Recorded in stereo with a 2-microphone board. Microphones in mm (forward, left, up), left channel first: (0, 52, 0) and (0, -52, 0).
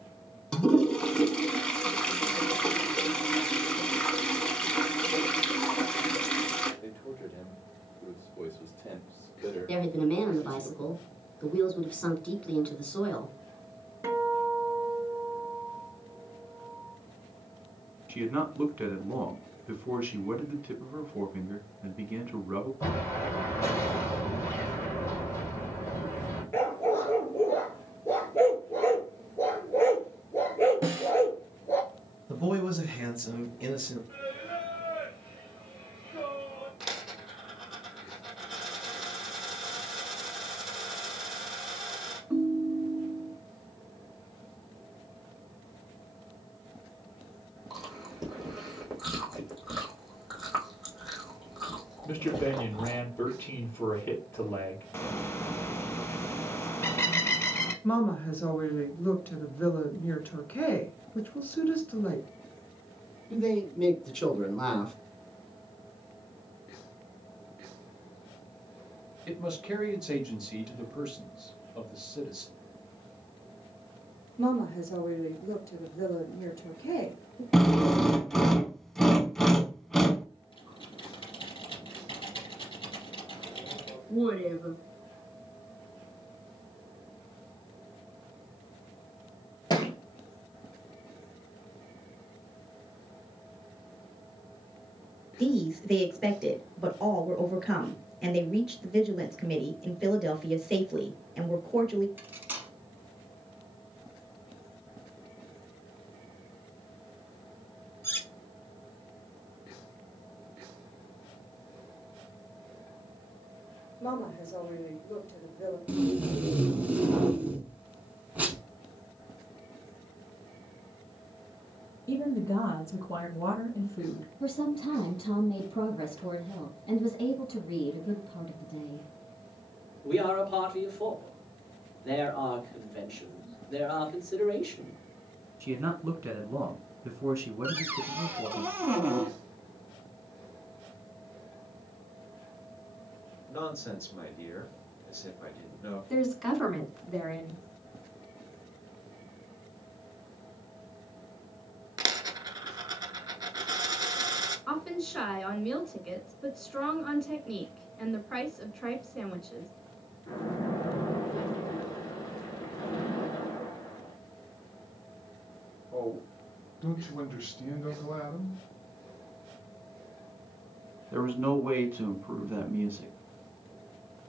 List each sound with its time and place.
0.5 s a toilet flushing: 10° left (ahead or behind), 0.8 m
6.8 s a man speaking: 20° left (ahead or behind), 3 m
9.7 s a woman speaking: 10° left (ahead or behind), 1.5 m
14.0 s a guitar: 25° right (ahead or behind), 0.8 m
18.1 s a man speaking: 20° right (ahead or behind), 1.1 m
22.8 s an explosion: 25° left (ahead or behind), 3.5 m
26.5 s a dog barking: 25° left (ahead or behind), 1.1 m
30.8 s a snare drum: 30° right (ahead or behind), 1.3 m
32.3 s a man speaking: 10° right (ahead or behind), 3 m
34.1 s singing: 20° left (ahead or behind), 2.5 m
36.8 s a dropped coin: centre (ahead or behind), 3 m
42.3 s a ringtone: 15° right (ahead or behind), 0.5 m
47.7 s chewing: centre (ahead or behind), 2.5 m
52.0 s a man speaking: 25° left (ahead or behind), 3.5 m
54.9 s a bird: 25° left (ahead or behind), 0.6 m
57.8 s a woman speaking: 15° left (ahead or behind), 1.4 m
63.3 s a man speaking: 5° left (ahead or behind), 1.6 m
69.3 s a man speaking: 5° right (ahead or behind), 3 m
74.4 s a woman speaking: 30° left (ahead or behind), 2.5 m
77.5 s a drill: 5° left (ahead or behind), 0.5 m
80.5 s typing on a keyboard: 55° left (ahead or behind), 2.5 m
84.1 s a woman speaking: centre (ahead or behind), 2 m
89.7 s a thud: 45° left (ahead or behind), 1.5 m
95.4 s a woman speaking: 5° right (ahead or behind), 2 m
102.2 s cutlery clinking: 20° right (ahead or behind), 0.9 m
108.0 s cutlery clinking: 25° left (ahead or behind), 0.8 m
114.0 s a woman speaking: 20° left (ahead or behind), 3.5 m
115.9 s tape being pulled: 15° right (ahead or behind), 0.9 m
122.1 s a woman speaking: 25° left (ahead or behind), 3.5 m
124.4 s a woman speaking: 55° left (ahead or behind), 2.5 m
130.0 s a man speaking: 5° left (ahead or behind), 3 m
135.6 s a man speaking: 30° right (ahead or behind), 1.5 m
137.6 s a cupboard door: 20° right (ahead or behind), 0.6 m
143.5 s a man speaking: 25° left (ahead or behind), 2.5 m
146.1 s a woman speaking: centre (ahead or behind), 1.6 m
152.0 s a dropped coin: 40° right (ahead or behind), 0.6 m
154.7 s a woman speaking: 5° left (ahead or behind), 1.2 m
160.3 s a splash: 40° left (ahead or behind), 1.5 m
165.9 s a man speaking: 25° left (ahead or behind), 1.7 m
171.1 s a man speaking: 20° right (ahead or behind), 1.1 m